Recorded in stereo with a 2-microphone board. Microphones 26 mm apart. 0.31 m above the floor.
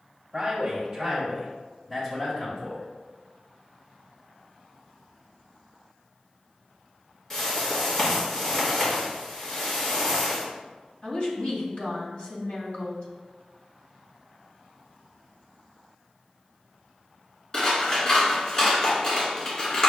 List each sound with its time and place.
0.3 s a man speaking: 30° right (ahead or behind), 1.4 m; by 2.8 s 35° left (ahead or behind), 1.9 m
7.3 s a whoosh: 20° left (ahead or behind), 1.4 m
11.0 s a woman speaking: 45° left (ahead or behind), 1.7 m
17.5 s scissors: 30° left (ahead or behind), 1.3 m